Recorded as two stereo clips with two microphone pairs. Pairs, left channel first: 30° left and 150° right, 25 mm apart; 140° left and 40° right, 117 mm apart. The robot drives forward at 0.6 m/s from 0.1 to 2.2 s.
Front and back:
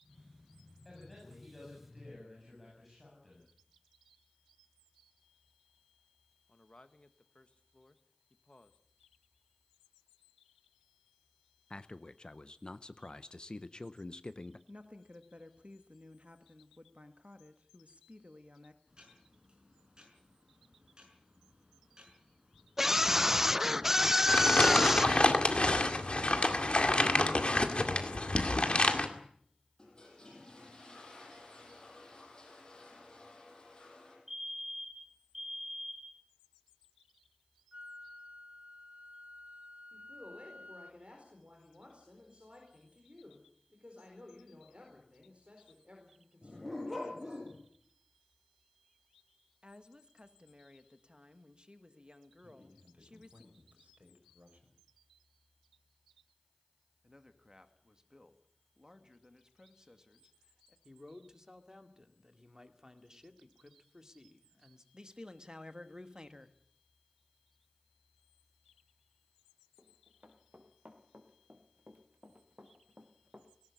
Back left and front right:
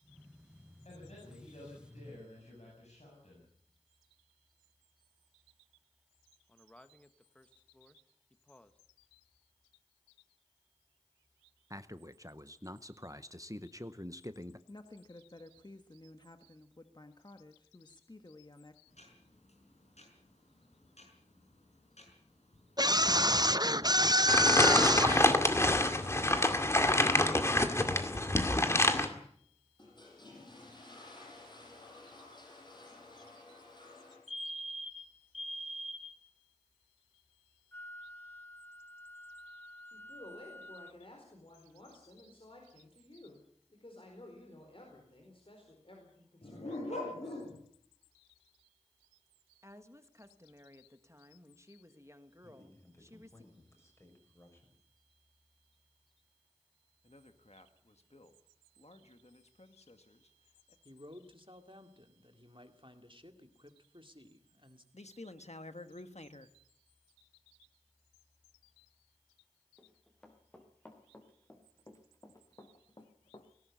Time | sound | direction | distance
0.8 | a man speaking | 120° left | 8 m
6.5 | a man speaking | 60° left | 1.4 m
11.7 | a man speaking | 5° left | 0.7 m
14.7 | a woman speaking | 170° right | 1.4 m
18.9 | ticking | 160° left | 5.5 m
22.8 | a scream | 80° right | 0.6 m
24.3 | crumpling | 75° left | 2 m
29.8 | a toilet flushing | 90° left | 7 m
34.3 | a fire alarm | 140° left | 4.5 m
37.7 | a flute | 150° right | 0.8 m
39.9 | a man speaking | 175° left | 4.5 m
46.4 | a dog barking | 125° left | 8.5 m
49.6 | a woman speaking | 100° right | 1.6 m
52.4 | a man speaking | 150° right | 6.5 m
57.0 | a man speaking | 155° left | 2 m
60.9 | a man speaking | 85° right | 2 m
64.9 | a man speaking | 155° left | 1.4 m
69.8 | running footsteps | 135° right | 5 m